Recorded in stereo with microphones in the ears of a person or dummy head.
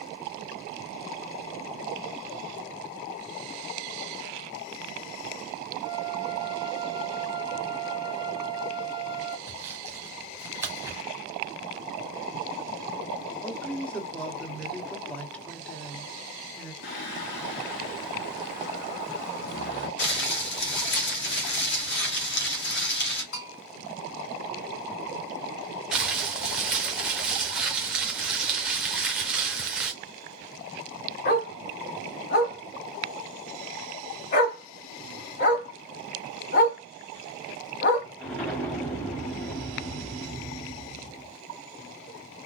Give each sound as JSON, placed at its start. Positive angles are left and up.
{"t": 5.8, "sound": "a flute", "side_deg": -20, "distance_m": 0.6}
{"t": 9.5, "sound": "sawing", "side_deg": -10, "distance_m": 0.7}
{"t": 13.4, "sound": "a woman speaking", "side_deg": 5, "distance_m": 1.2}
{"t": 16.8, "sound": "singing", "side_deg": 55, "distance_m": 0.9}
{"t": 20.0, "sound": "crumpling", "side_deg": 55, "distance_m": 1.3}
{"t": 23.3, "sound": "a bell", "side_deg": 55, "distance_m": 2.5}
{"t": 25.9, "sound": "crumpling", "side_deg": -5, "distance_m": 0.6}
{"t": 31.2, "sound": "a dog barking", "side_deg": 50, "distance_m": 1.6}
{"t": 38.2, "sound": "an explosion", "side_deg": 10, "distance_m": 1.5}